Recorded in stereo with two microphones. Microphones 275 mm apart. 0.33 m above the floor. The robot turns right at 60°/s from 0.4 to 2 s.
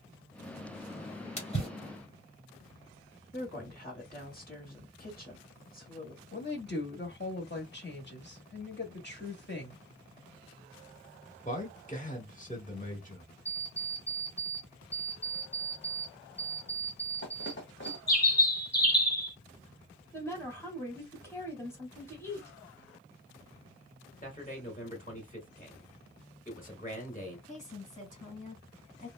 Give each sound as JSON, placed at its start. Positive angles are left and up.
{"t": 1.4, "sound": "a splash", "side_deg": 25, "distance_m": 1.5}
{"t": 3.3, "sound": "a woman speaking", "side_deg": 35, "distance_m": 2.0}
{"t": 6.3, "sound": "a woman speaking", "side_deg": 40, "distance_m": 1.1}
{"t": 11.4, "sound": "a man speaking", "side_deg": 30, "distance_m": 1.5}
{"t": 13.4, "sound": "an alarm clock", "side_deg": 40, "distance_m": 1.2}
{"t": 18.1, "sound": "a bird", "side_deg": 70, "distance_m": 1.6}
{"t": 20.1, "sound": "a woman speaking", "side_deg": 10, "distance_m": 1.5}
{"t": 24.2, "sound": "a man speaking", "side_deg": 30, "distance_m": 1.3}
{"t": 27.5, "sound": "a woman speaking", "side_deg": 30, "distance_m": 2.5}